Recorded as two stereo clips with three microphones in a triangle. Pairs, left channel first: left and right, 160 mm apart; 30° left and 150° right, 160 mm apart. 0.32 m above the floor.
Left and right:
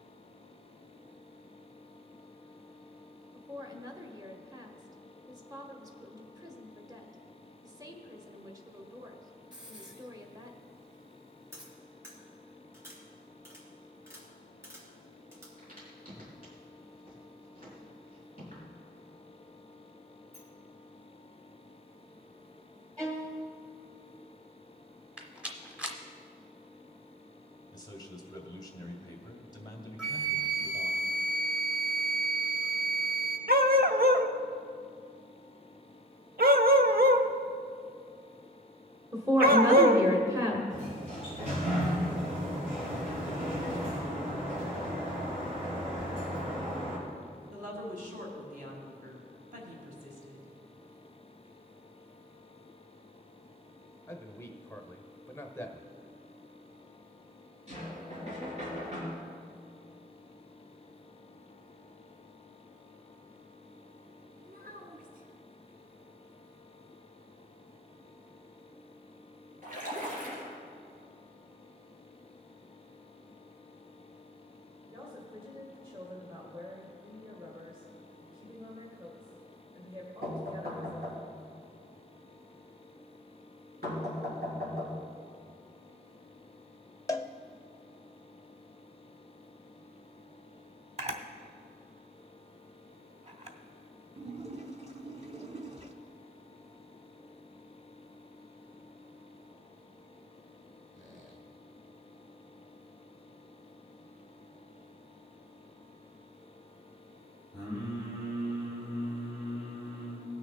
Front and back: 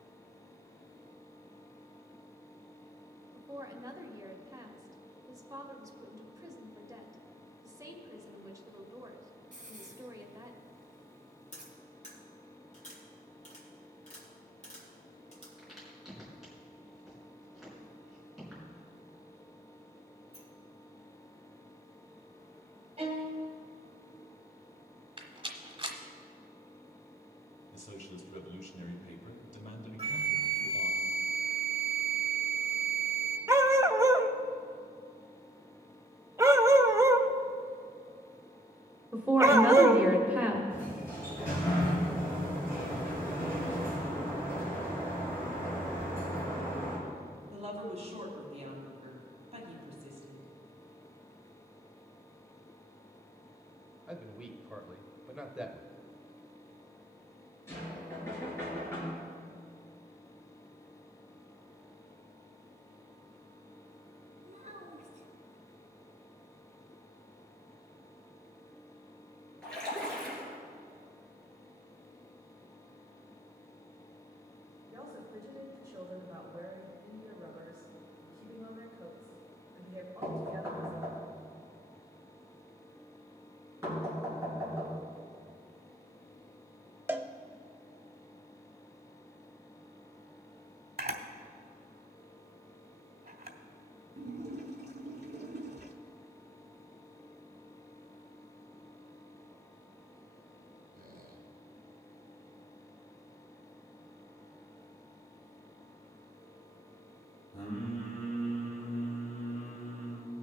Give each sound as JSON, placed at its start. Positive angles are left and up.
{"t": 3.3, "sound": "a woman speaking", "azimuth_deg": -115, "distance_m": 1.1}
{"t": 9.5, "sound": "a hiss", "azimuth_deg": -150, "distance_m": 1.9}
{"t": 11.5, "sound": "cutlery clinking", "azimuth_deg": -15, "distance_m": 3.0}
{"t": 15.6, "sound": "a crack", "azimuth_deg": -60, "distance_m": 4.5}
{"t": 20.3, "sound": "a sliding door", "azimuth_deg": -100, "distance_m": 2.0}
{"t": 23.0, "sound": "a violin", "azimuth_deg": -145, "distance_m": 1.7}
{"t": 25.2, "sound": "a rattle", "azimuth_deg": -170, "distance_m": 1.2}
{"t": 27.7, "sound": "a man speaking", "azimuth_deg": 35, "distance_m": 1.6}
{"t": 30.0, "sound": "a flute", "azimuth_deg": -175, "distance_m": 1.2}
{"t": 33.5, "sound": "a dog barking", "azimuth_deg": -80, "distance_m": 0.6}
{"t": 39.1, "sound": "a woman speaking", "azimuth_deg": -90, "distance_m": 1.3}
{"t": 40.7, "sound": "a sliding door", "azimuth_deg": -45, "distance_m": 4.0}
{"t": 46.0, "sound": "a whoosh", "azimuth_deg": 80, "distance_m": 0.8}
{"t": 47.5, "sound": "a woman speaking", "azimuth_deg": -105, "distance_m": 1.9}
{"t": 54.1, "sound": "a man speaking", "azimuth_deg": 135, "distance_m": 0.9}
{"t": 57.7, "sound": "knocking", "azimuth_deg": -45, "distance_m": 3.5}
{"t": 64.4, "sound": "a child speaking", "azimuth_deg": -110, "distance_m": 1.7}
{"t": 69.6, "sound": "a splash", "azimuth_deg": -55, "distance_m": 3.5}
{"t": 74.9, "sound": "a woman speaking", "azimuth_deg": -105, "distance_m": 1.6}
{"t": 80.2, "sound": "knocking", "azimuth_deg": -80, "distance_m": 4.0}
{"t": 87.1, "sound": "a cowbell", "azimuth_deg": 145, "distance_m": 0.6}
{"t": 91.0, "sound": "a camera shutter", "azimuth_deg": -135, "distance_m": 1.0}
{"t": 94.2, "sound": "a splash", "azimuth_deg": -140, "distance_m": 0.8}
{"t": 100.9, "sound": "a squeak", "azimuth_deg": -130, "distance_m": 1.7}
{"t": 107.5, "sound": "singing", "azimuth_deg": -20, "distance_m": 4.5}